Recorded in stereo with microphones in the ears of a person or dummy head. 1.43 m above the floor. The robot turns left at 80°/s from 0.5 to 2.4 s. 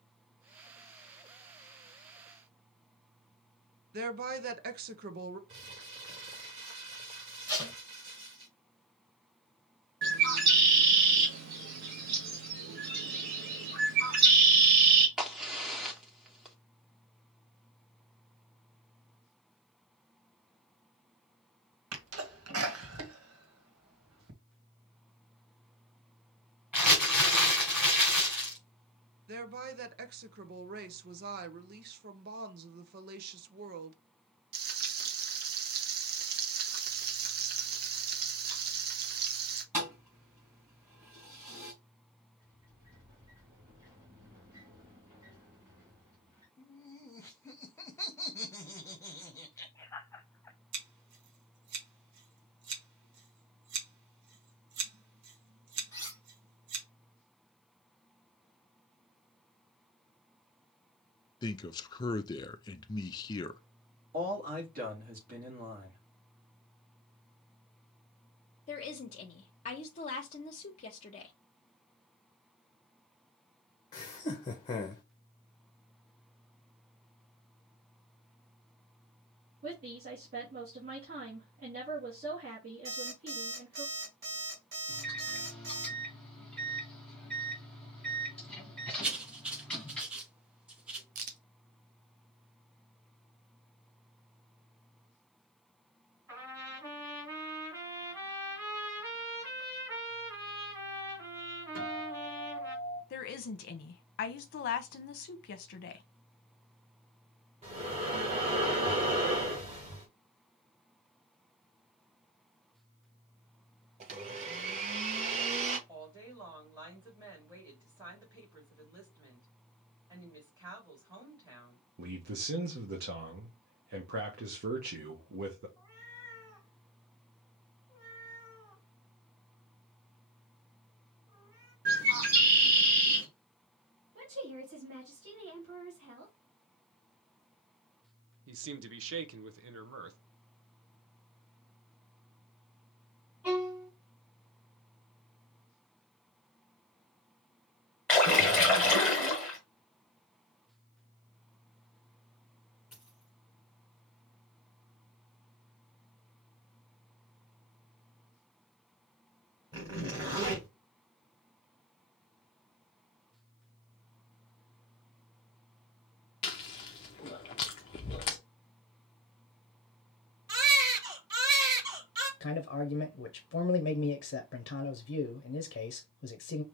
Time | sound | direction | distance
3.9 | a woman speaking | 55° right (ahead or behind) | 0.9 m
5.5 | crumpling | 25° right (ahead or behind) | 0.8 m
7.5 | tape being pulled | 15° right (ahead or behind) | 2 m
10.0 | a bird | 55° right (ahead or behind) | 1.2 m
15.2 | a crack | 10° right (ahead or behind) | 1.1 m
21.9 | a sneeze | 85° right | 1.8 m
26.7 | crumpling | 10° right (ahead or behind) | 3 m
29.3 | a woman speaking | 60° right (ahead or behind) | 0.9 m
34.5 | frying | 60° right (ahead or behind) | 1.1 m
39.7 | a thud | 15° right (ahead or behind) | 3.5 m
42.4 | a sliding door | 15° right (ahead or behind) | 3 m
46.6 | laughter | 15° left (ahead or behind) | 1.1 m
50.7 | scissors | 65° right (ahead or behind) | 1.3 m
55.9 | cutlery clinking | 20° right (ahead or behind) | 3.5 m
61.4 | a man speaking | 20° left (ahead or behind) | 0.5 m
64.1 | a man speaking | 45° right (ahead or behind) | 2 m
68.7 | a woman speaking | 40° left (ahead or behind) | 1.0 m
73.9 | laughter | 25° left (ahead or behind) | 0.7 m
79.6 | a woman speaking | 45° right (ahead or behind) | 2 m
82.8 | an alarm clock | 30° right (ahead or behind) | 3.5 m
84.9 | a microwave | 5° left (ahead or behind) | 1.2 m
89.0 | writing | 10° right (ahead or behind) | 0.7 m
91.2 | a crack | 45° right (ahead or behind) | 0.7 m
96.3 | a trumpet | 15° right (ahead or behind) | 3 m
101.8 | a guitar | 55° right (ahead or behind) | 2.5 m
103.1 | a woman speaking | 55° left (ahead or behind) | 0.8 m
107.6 | breathing | 30° right (ahead or behind) | 2 m
114.0 | a blender | 40° right (ahead or behind) | 1.1 m
115.9 | a woman speaking | 20° right (ahead or behind) | 3 m
122.0 | a man speaking | 50° right (ahead or behind) | 1.0 m
125.8 | a cat meowing | 15° right (ahead or behind) | 3 m
131.8 | a bird | 50° right (ahead or behind) | 1.4 m
134.2 | a woman speaking | 55° right (ahead or behind) | 2.5 m
138.5 | a man speaking | 80° right | 0.9 m
143.4 | a violin | 10° right (ahead or behind) | 1.1 m
148.1 | a splash | centre (ahead or behind) | 1.3 m
152.9 | a dropped coin | 5° right (ahead or behind) | 1.5 m
159.7 | a zipper | 25° right (ahead or behind) | 3 m
166.4 | chewing | 20° left (ahead or behind) | 0.6 m
170.5 | a baby crying | 25° right (ahead or behind) | 1.5 m
172.4 | a man speaking | 55° left (ahead or behind) | 0.7 m